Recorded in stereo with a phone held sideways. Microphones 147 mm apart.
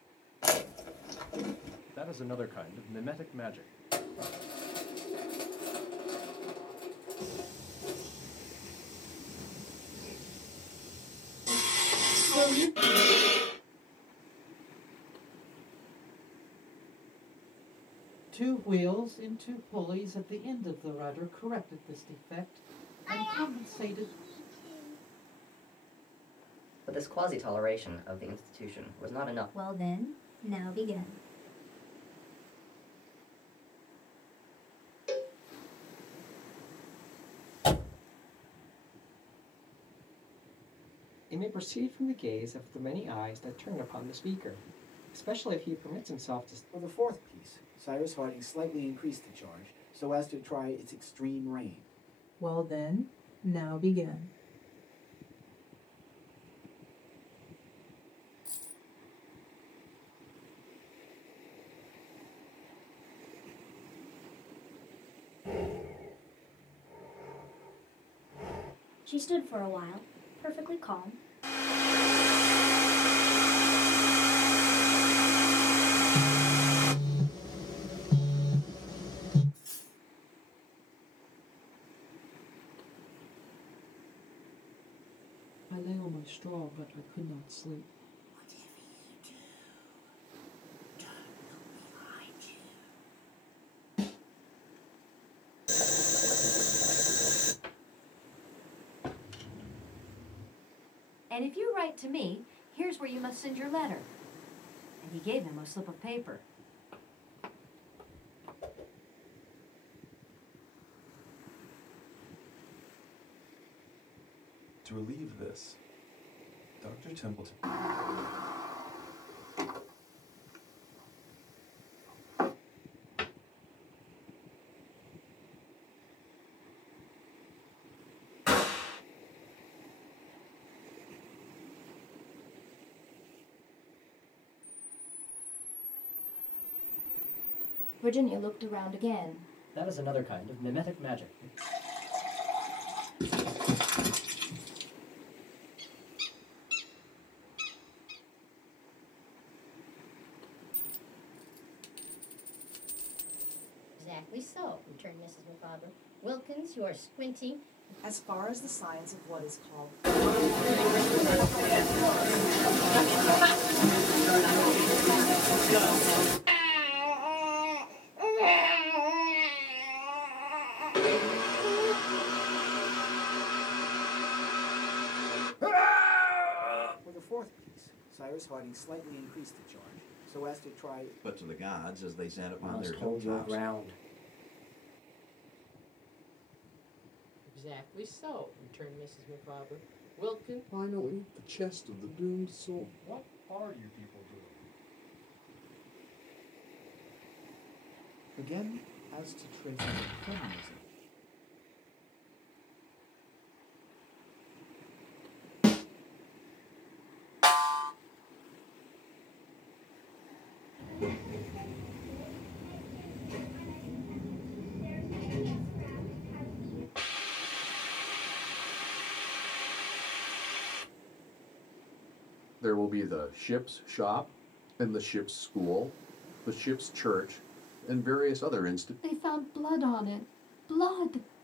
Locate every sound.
0.4 s chewing: 25° left (ahead or behind), 0.9 m
2.0 s a man speaking: 10° left (ahead or behind), 0.5 m
3.9 s keys jangling: 35° left (ahead or behind), 0.7 m
7.2 s singing: 55° right (ahead or behind), 0.9 m
12.8 s dishes clattering: 50° left (ahead or behind), 0.6 m
18.3 s a man speaking: 10° right (ahead or behind), 1.3 m
23.1 s a child speaking: centre (ahead or behind), 1.1 m
26.9 s a man speaking: 5° right (ahead or behind), 1.8 m
29.5 s a woman speaking: 5° right (ahead or behind), 1.8 m
35.1 s a cowbell: 5° right (ahead or behind), 1.3 m
37.6 s a door slam: 40° left (ahead or behind), 1.5 m
41.3 s a man speaking: 40° right (ahead or behind), 1.1 m
46.7 s a man speaking: 5° left (ahead or behind), 1.7 m
52.4 s a woman speaking: 30° left (ahead or behind), 1.3 m
58.5 s a dropped coin: 30° right (ahead or behind), 0.9 m
65.5 s breathing: 5° right (ahead or behind), 1.8 m
69.1 s a woman speaking: 25° left (ahead or behind), 0.9 m
71.4 s a hair dryer: 15° left (ahead or behind), 0.6 m
75.9 s a phone buzzing: 30° left (ahead or behind), 0.8 m
79.5 s cutlery clinking: 25° left (ahead or behind), 1.2 m
85.7 s a woman speaking: 45° left (ahead or behind), 1.3 m
88.3 s whispering: 15° right (ahead or behind), 1.6 m
94.0 s a snare drum: 5° left (ahead or behind), 1.2 m
95.7 s boiling: 60° left (ahead or behind), 0.9 m
97.6 s a cupboard door: 30° left (ahead or behind), 1.7 m
99.0 s a drawer: centre (ahead or behind), 0.9 m
101.3 s a woman speaking: 10° right (ahead or behind), 1.0 m
106.9 s footsteps: 10° right (ahead or behind), 1.4 m; by 108.5 s 40° right (ahead or behind), 1.3 m
108.6 s a whoosh: 55° left (ahead or behind), 0.8 m
114.8 s a man speaking: 5° right (ahead or behind), 1.8 m
117.6 s a sliding door: 25° right (ahead or behind), 0.5 m
123.2 s a cupboard door: 5° left (ahead or behind), 1.4 m
128.5 s a gunshot: centre (ahead or behind), 1.7 m
134.6 s a camera shutter: 25° left (ahead or behind), 0.6 m
138.0 s a woman speaking: 35° left (ahead or behind), 1.7 m
139.8 s a man speaking: 45° left (ahead or behind), 1.6 m
141.6 s a running tap: 45° left (ahead or behind), 0.9 m
143.2 s crumpling: 30° right (ahead or behind), 0.9 m
145.8 s a bird: 30° right (ahead or behind), 1.1 m
150.7 s a dropped coin: 35° left (ahead or behind), 0.7 m
154.0 s a woman speaking: 60° right (ahead or behind), 1.0 m
158.0 s a woman speaking: 40° right (ahead or behind), 1.0 m
160.0 s frying: centre (ahead or behind), 1.4 m
166.5 s a baby crying: 40° right (ahead or behind), 1.1 m
170.9 s a blender: 30° left (ahead or behind), 0.9 m
175.6 s a scream: 30° left (ahead or behind), 1.0 m
177.1 s a man speaking: 20° left (ahead or behind), 0.6 m
181.2 s a man speaking: 65° right (ahead or behind), 1.3 m
182.6 s a man speaking: 5° left (ahead or behind), 0.9 m
187.5 s a woman speaking: 30° right (ahead or behind), 1.0 m
190.7 s a man speaking: 30° left (ahead or behind), 1.2 m
193.0 s a man speaking: 40° left (ahead or behind), 1.6 m
198.4 s a man speaking: 40° right (ahead or behind), 0.7 m
199.8 s an explosion: 15° left (ahead or behind), 0.9 m
205.6 s a snare drum: 5° left (ahead or behind), 0.7 m
207.4 s a snare drum: 30° right (ahead or behind), 1.0 m
210.8 s a child speaking: 60° right (ahead or behind), 1.1 m
216.9 s a hiss: 10° right (ahead or behind), 1.5 m
222.6 s a man speaking: 25° right (ahead or behind), 0.7 m
229.0 s a woman speaking: 35° left (ahead or behind), 0.8 m